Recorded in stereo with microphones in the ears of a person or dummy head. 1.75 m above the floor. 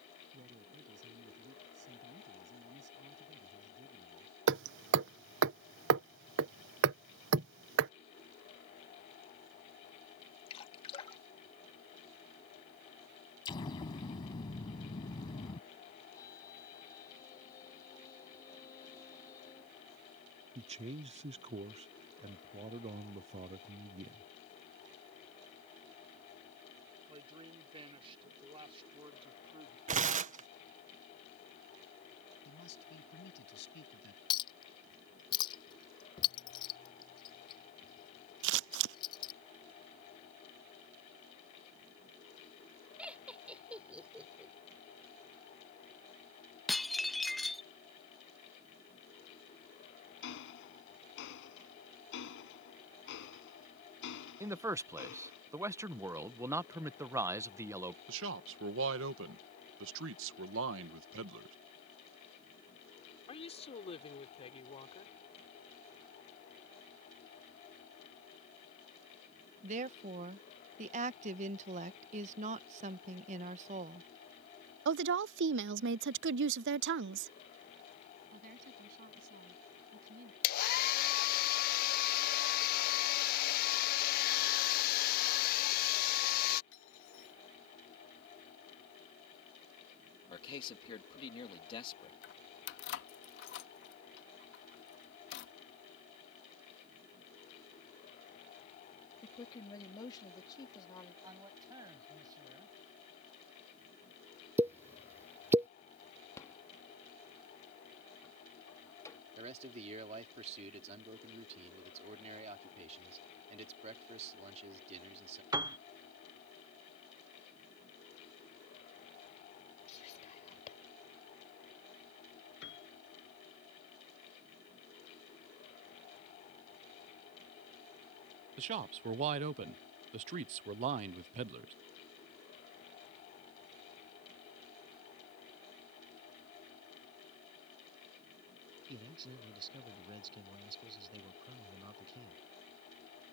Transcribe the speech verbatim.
He changed his course and plodded on methodically again. My dream vanished at the last words of Prudence. You must be permitted to speak of that. In the first place, the Western world will not permit the rise of the yellow... The shops were wide open. The streets were lined with peddlers. Are you still living with Peggy Walker? Therefore, the active intellect is not something in our soul. Oh, that all females made such good use of their tongues. Our case appeared pretty nearly desperate. The quick and ready motion of the chief is on, on what terms, monsieur? The rest of the year, life pursued its unbroken routine with its ordinary occupations and its breakfasts, lunches, dinners, and so on. The shops were wide open. The streets were lined with peddlers. He had accidentally discovered the redskin rascals as they were prowling about the camp.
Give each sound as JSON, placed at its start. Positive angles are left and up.
{"t": 0.3, "sound": "a man speaking", "side_deg": -45}
{"t": 4.5, "sound": "hammering", "side_deg": -65}
{"t": 10.5, "sound": "dripping", "side_deg": 35}
{"t": 13.4, "sound": "an explosion", "side_deg": 25}
{"t": 16.1, "sound": "a violin", "side_deg": 20}
{"t": 20.6, "sound": "a man speaking", "side_deg": -30}
{"t": 27.1, "sound": "a man speaking", "side_deg": -30}
{"t": 29.9, "sound": "tearing paper", "side_deg": -35}
{"t": 32.5, "sound": "a man speaking", "side_deg": 60}
{"t": 34.3, "sound": "a clink", "side_deg": 25}
{"t": 38.4, "sound": "scissors", "side_deg": -65}
{"t": 43.0, "sound": "laughter", "side_deg": -5}
{"t": 46.7, "sound": "dishes clattering", "side_deg": 0}
{"t": 50.2, "sound": "ticking", "side_deg": 70}
{"t": 54.4, "sound": "a man speaking", "side_deg": -15}
{"t": 58.1, "sound": "a man speaking", "side_deg": -75}
{"t": 63.3, "sound": "a woman speaking", "side_deg": 35}
{"t": 69.6, "sound": "a woman speaking", "side_deg": -40}
{"t": 74.8, "sound": "a woman speaking", "side_deg": -60}
{"t": 78.3, "sound": "a woman speaking", "side_deg": -50}
{"t": 80.4, "sound": "a hair dryer", "side_deg": 50}
{"t": 86.7, "sound": "cutlery clinking", "side_deg": 75}
{"t": 90.3, "sound": "a man speaking", "side_deg": 30}
{"t": 92.2, "sound": "keys jangling", "side_deg": 65}
{"t": 99.2, "sound": "a woman speaking", "side_deg": 20}
{"t": 101.2, "sound": "a man speaking", "side_deg": -20}
{"t": 104.6, "sound": "a pop", "side_deg": -15}
{"t": 106.4, "sound": "a rattle", "side_deg": 15}
{"t": 109.4, "sound": "a man speaking", "side_deg": -35}
{"t": 115.5, "sound": "a piano", "side_deg": -20}
{"t": 119.9, "sound": "whispering", "side_deg": 40}
{"t": 122.6, "sound": "a piano", "side_deg": 60}
{"t": 128.6, "sound": "a man speaking", "side_deg": -40}
{"t": 138.9, "sound": "a man speaking", "side_deg": -25}